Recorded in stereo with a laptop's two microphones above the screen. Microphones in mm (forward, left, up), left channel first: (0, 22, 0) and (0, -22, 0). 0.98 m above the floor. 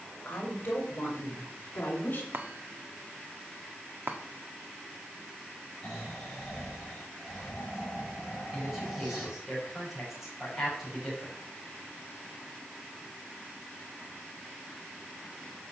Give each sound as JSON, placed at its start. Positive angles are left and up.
{"t": 0.2, "sound": "a woman speaking", "side_deg": 50, "distance_m": 5.0}
{"t": 2.3, "sound": "a chime", "side_deg": -60, "distance_m": 1.6}
{"t": 5.8, "sound": "snoring", "side_deg": 5, "distance_m": 6.5}
{"t": 8.5, "sound": "a man speaking", "side_deg": 0, "distance_m": 5.5}